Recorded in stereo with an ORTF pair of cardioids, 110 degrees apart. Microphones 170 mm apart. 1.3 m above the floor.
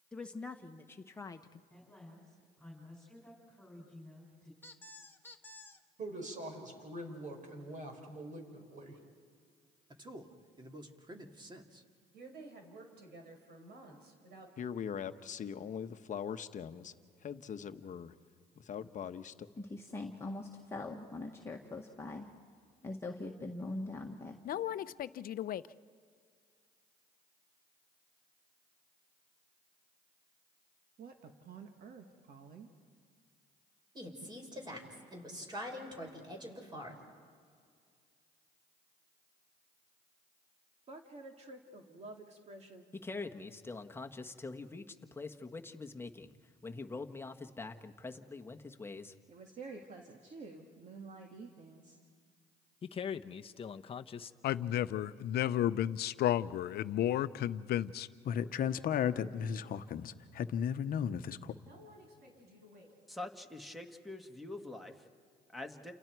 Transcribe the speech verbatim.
There was nothing that she tried to... At last, I mustered up courage enough to... Otis saw his grim look and laughed malignantly. A tool, in the most primitive sense. Here they had worked together for months without... Here we are apt to see only the flower stems, heads as it were, without bodies to... And he sank, almost fell, on a chair close by, as though he had been mown down by... No one expected you to wake. What upon earth, Polly? He had seized his axe and was striding toward the edge of the forest. Buck had a trick of love expression. He carried me, still unconscious, till he reached the place for which he was making, when he rolled me off his back and presently went his ways. It was very pleasant, too, moonlight evenings. He carried me, still unconscious. I've never, never been stronger and more convinced. But it transpired that Missus Hawkins had never known of this court. No one expected you to wait. Such is Shakespeare's view of life, as did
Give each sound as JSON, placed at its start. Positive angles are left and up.
{"t": 0.1, "sound": "a woman speaking", "azimuth_deg": 5, "distance_m": 1.6}
{"t": 1.7, "sound": "a woman speaking", "azimuth_deg": 5, "distance_m": 6.0}
{"t": 4.6, "sound": "a squeak", "azimuth_deg": 10, "distance_m": 1.5}
{"t": 6.0, "sound": "a woman speaking", "azimuth_deg": -45, "distance_m": 5.5}
{"t": 9.9, "sound": "a man speaking", "azimuth_deg": -25, "distance_m": 2.5}
{"t": 12.1, "sound": "a woman speaking", "azimuth_deg": -65, "distance_m": 5.5}
{"t": 14.6, "sound": "a man speaking", "azimuth_deg": 45, "distance_m": 1.1}
{"t": 19.6, "sound": "a woman speaking", "azimuth_deg": 15, "distance_m": 1.7}
{"t": 24.4, "sound": "a man speaking", "azimuth_deg": 55, "distance_m": 0.7}
{"t": 31.0, "sound": "a woman speaking", "azimuth_deg": -55, "distance_m": 2.0}
{"t": 34.0, "sound": "a woman speaking", "azimuth_deg": -25, "distance_m": 6.0}
{"t": 40.9, "sound": "a woman speaking", "azimuth_deg": -35, "distance_m": 2.5}
{"t": 42.9, "sound": "a man speaking", "azimuth_deg": 10, "distance_m": 1.4}
{"t": 49.3, "sound": "a woman speaking", "azimuth_deg": -45, "distance_m": 2.5}
{"t": 52.8, "sound": "a man speaking", "azimuth_deg": 30, "distance_m": 0.8}
{"t": 54.4, "sound": "a man speaking", "azimuth_deg": 70, "distance_m": 0.7}
{"t": 58.2, "sound": "a man speaking", "azimuth_deg": 55, "distance_m": 1.0}
{"t": 61.6, "sound": "a man speaking", "azimuth_deg": -60, "distance_m": 9.5}
{"t": 63.1, "sound": "a man speaking", "azimuth_deg": 0, "distance_m": 1.8}